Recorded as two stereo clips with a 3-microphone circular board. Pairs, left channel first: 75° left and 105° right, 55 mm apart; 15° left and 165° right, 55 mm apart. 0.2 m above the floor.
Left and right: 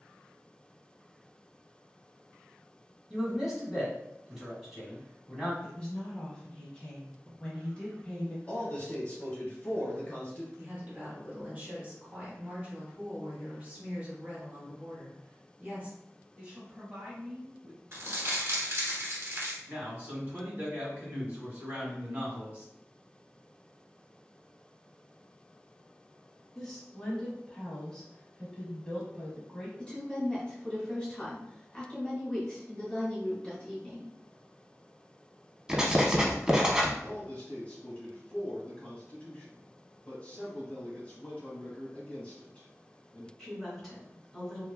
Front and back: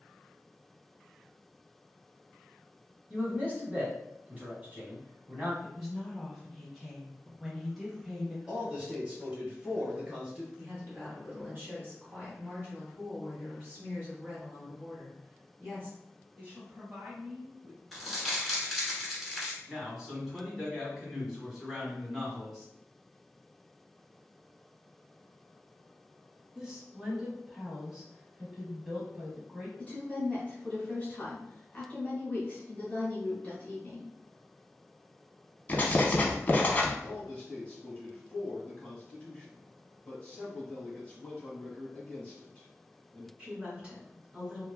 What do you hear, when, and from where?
3.1 s a man speaking: 175° left, 1.2 m
5.6 s a woman speaking: 110° left, 1.0 m
8.5 s a man speaking: 120° left, 1.4 m
10.6 s a woman speaking: 155° right, 1.9 m
16.4 s a woman speaking: 150° right, 1.3 m
17.9 s crumpling: 75° right, 1.0 m
19.7 s a man speaking: 80° right, 1.3 m
26.6 s a woman speaking: 140° left, 1.0 m
29.8 s a woman speaking: 20° left, 1.4 m
35.7 s writing: 35° right, 0.5 m
37.0 s a man speaking: 55° left, 1.7 m
43.4 s a woman speaking: 155° left, 1.8 m